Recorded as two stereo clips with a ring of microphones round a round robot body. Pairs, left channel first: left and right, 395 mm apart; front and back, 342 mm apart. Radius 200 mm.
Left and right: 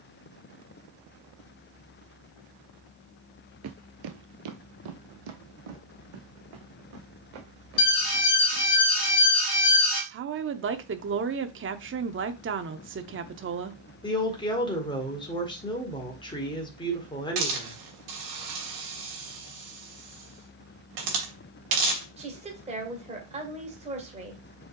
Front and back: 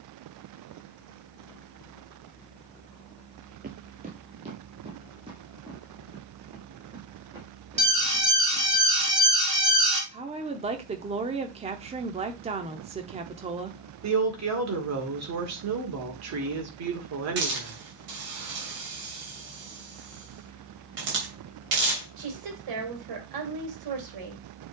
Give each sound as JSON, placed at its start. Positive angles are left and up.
{"t": 3.6, "sound": "footsteps", "azimuth_deg": -125, "distance_m": 0.5}
{"t": 7.8, "sound": "an alarm", "azimuth_deg": 110, "distance_m": 2.5}
{"t": 10.1, "sound": "a woman speaking", "azimuth_deg": -120, "distance_m": 0.8}
{"t": 14.0, "sound": "a woman speaking", "azimuth_deg": 165, "distance_m": 1.8}
{"t": 17.4, "sound": "a hiss", "azimuth_deg": -120, "distance_m": 3.0}
{"t": 22.2, "sound": "a woman speaking", "azimuth_deg": -165, "distance_m": 2.5}